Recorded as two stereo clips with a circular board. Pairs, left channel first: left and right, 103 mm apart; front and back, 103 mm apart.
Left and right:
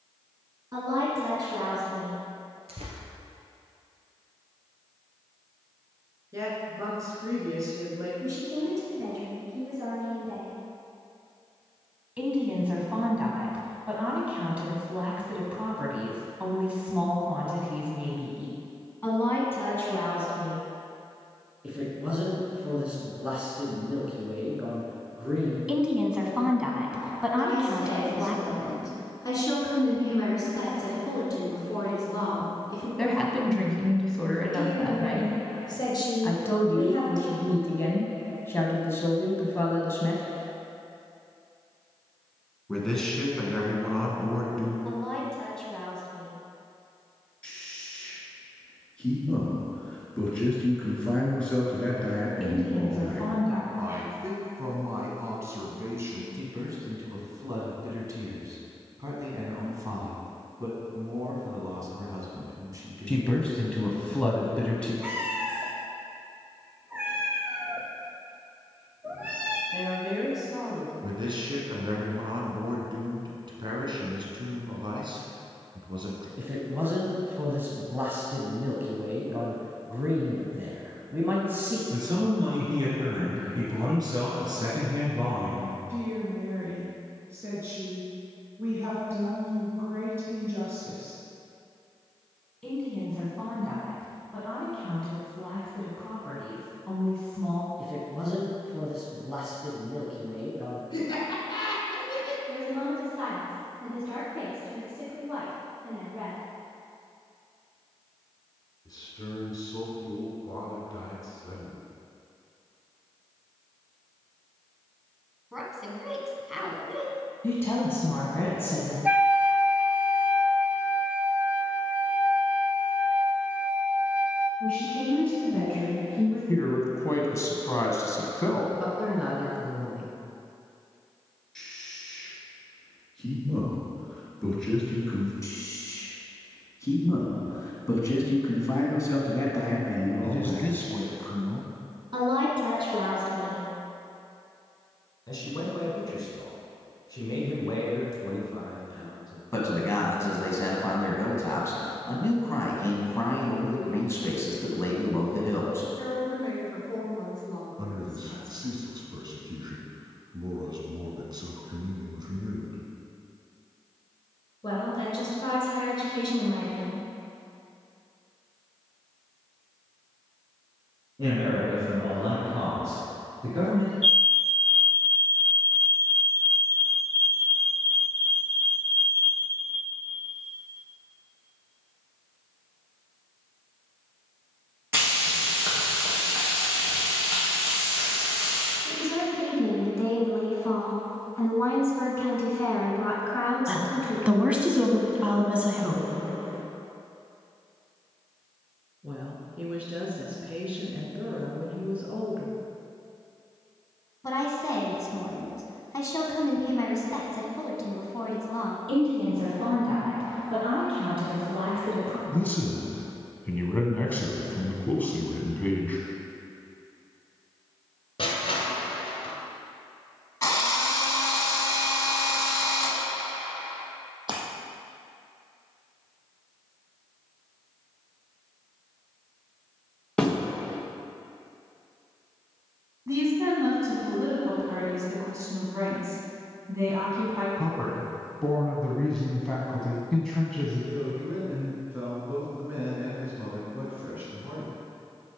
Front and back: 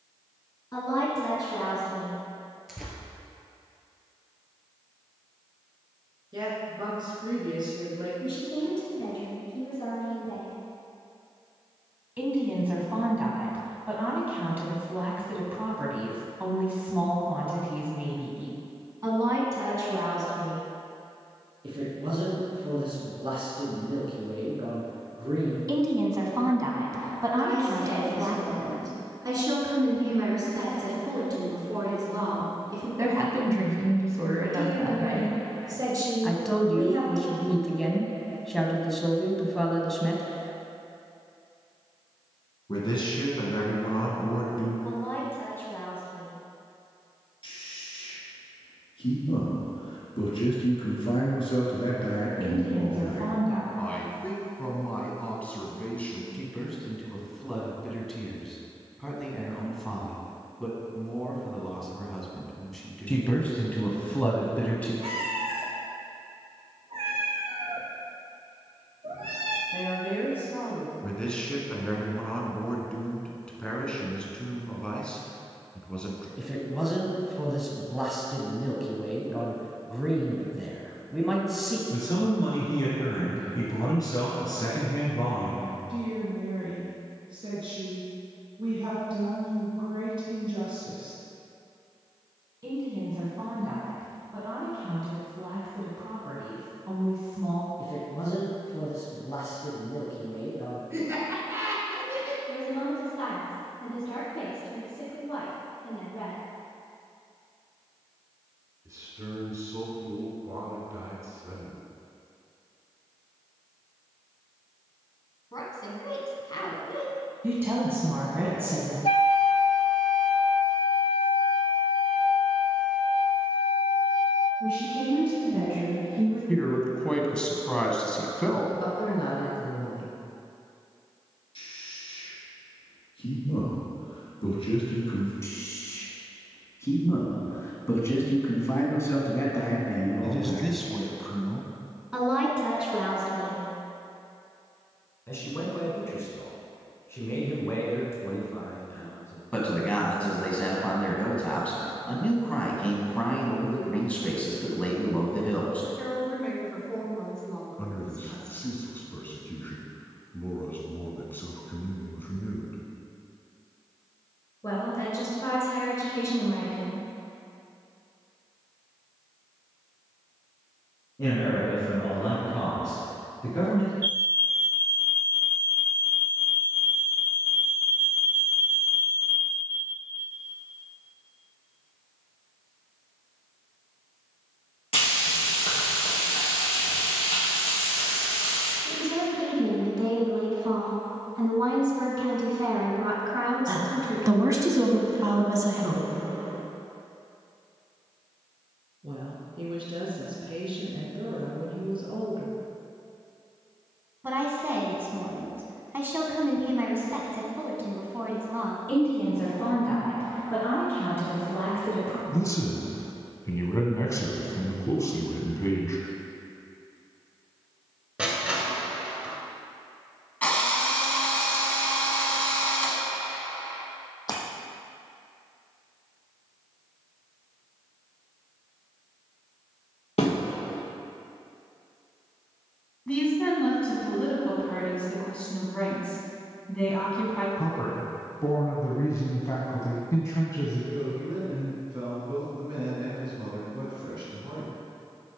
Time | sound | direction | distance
0.7 | a woman speaking | 45° right | 1.9 m
2.7 | tearing paper | 95° right | 2 m
6.3 | a woman speaking | 145° right | 2.5 m
8.2 | a woman speaking | 35° right | 3 m
12.2 | a woman speaking | 140° right | 1.6 m
19.0 | a woman speaking | 150° left | 1.9 m
21.6 | a man speaking | 165° right | 2.5 m
25.7 | a woman speaking | 165° right | 1.2 m
27.4 | a woman speaking | 135° left | 2.5 m
33.0 | a woman speaking | 170° left | 1.5 m
34.5 | a woman speaking | 135° left | 2.5 m
36.2 | a woman speaking | 85° left | 1.2 m
42.7 | a man speaking | 5° left | 1.8 m
44.9 | a woman speaking | 15° left | 1.6 m
47.4 | a man speaking | 15° left | 2.5 m
52.4 | a woman speaking | 175° left | 2 m
53.8 | a man speaking | 60° right | 1.4 m
56.3 | a man speaking | 90° right | 1.8 m
63.1 | a man speaking | 35° left | 1.0 m
65.0 | a cat meowing | 165° right | 1.6 m
69.7 | a woman speaking | 10° right | 1.5 m
71.0 | a man speaking | 80° right | 1.6 m
76.4 | a man speaking | 95° right | 1.0 m
81.9 | a man speaking | 45° right | 2.5 m
85.9 | a woman speaking | 155° right | 2.5 m
92.6 | a woman speaking | 170° left | 1.9 m
97.8 | a man speaking | 5° right | 1.5 m
100.9 | laughter | 120° left | 2 m
102.5 | a woman speaking | 25° right | 2.5 m
108.8 | a man speaking | 135° left | 2.5 m
115.5 | a woman speaking | 5° right | 1.5 m
117.4 | a woman speaking | 135° left | 1.4 m
119.0 | a flute | 15° right | 0.6 m
124.6 | a woman speaking | 165° left | 2.5 m
126.5 | a man speaking | 70° left | 1.1 m
128.7 | a woman speaking | 10° right | 1.7 m
131.6 | a man speaking | 5° left | 2.5 m
135.4 | a man speaking | 50° left | 1.5 m
140.2 | a man speaking | 85° left | 1.0 m
142.1 | a woman speaking | 100° right | 1.9 m
145.3 | a man speaking | 55° left | 1.9 m
149.5 | a man speaking | 65° left | 1.4 m
156.0 | a woman speaking | 80° left | 1.8 m
157.8 | a man speaking | 65° right | 1.6 m
164.6 | a woman speaking | 50° left | 2.0 m
171.2 | a man speaking | 45° right | 2.5 m
174.0 | a fire alarm | 170° left | 2.5 m
184.9 | frying | 25° right | 3 m
188.8 | a woman speaking | 150° left | 1.7 m
193.7 | a woman speaking | 160° right | 1.3 m
199.0 | a woman speaking | 165° right | 1.9 m
204.2 | a woman speaking | 125° left | 1.2 m
208.9 | a woman speaking | 65° right | 2.5 m
212.3 | a man speaking | 30° left | 1.1 m
218.2 | crushing | 105° left | 1.8 m
220.4 | a drill | 65° left | 1.4 m
224.3 | a splash | 50° right | 1.2 m
230.2 | a thud | 10° left | 1.8 m
233.1 | a woman speaking | 70° right | 1.8 m
237.6 | a man speaking | 10° left | 1.1 m
240.9 | a man speaking | 155° right | 3 m